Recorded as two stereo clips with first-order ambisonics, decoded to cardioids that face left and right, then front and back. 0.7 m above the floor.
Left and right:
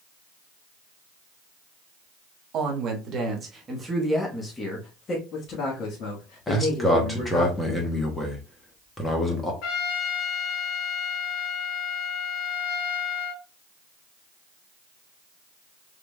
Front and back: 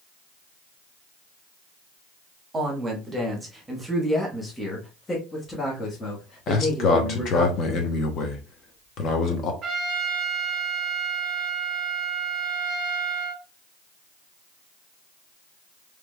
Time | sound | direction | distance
2.5 | a woman speaking | 115° right | 1.3 m
6.5 | a man speaking | 20° left | 1.0 m
9.6 | a trumpet | 115° left | 0.9 m